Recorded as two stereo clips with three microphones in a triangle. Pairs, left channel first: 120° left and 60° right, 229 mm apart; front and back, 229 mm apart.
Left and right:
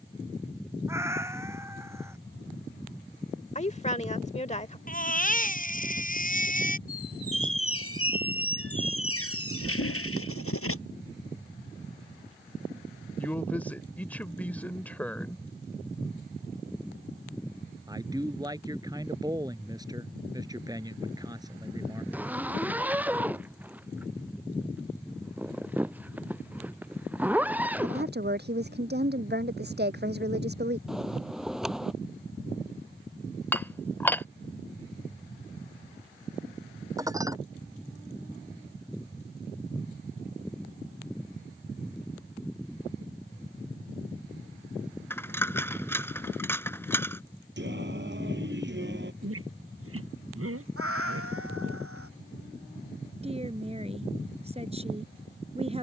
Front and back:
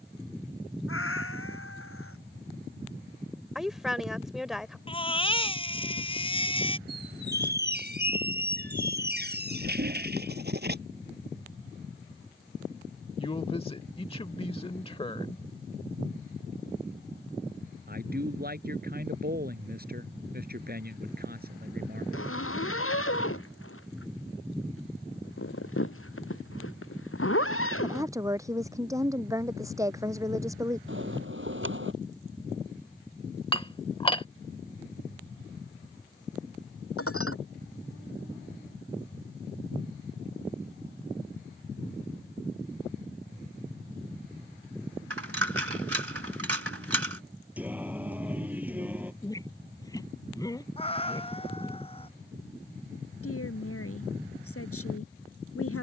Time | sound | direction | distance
0.9 | a cat meowing | 20° left | ?
3.5 | a woman speaking | 95° left | ?
4.9 | a baby crying | 65° left | ?
6.9 | a squeak | 135° left | ?
10.2 | writing | 135° left | ?
13.2 | a man speaking | 40° left | ?
17.9 | a man speaking | 135° right | ?
22.1 | a zipper | 25° left | ?
27.8 | a woman speaking | 105° right | ?
30.9 | a bell | 150° right | ?
33.5 | dishes clattering | 45° left | ?
37.0 | dishes clattering | 15° left | ?
45.1 | a dropped coin | 160° right | ?
47.6 | singing | 95° right | ?
49.2 | a squeak | 75° right | ?
50.8 | a cat meowing | 65° right | ?
53.2 | a woman speaking | 5° left | ?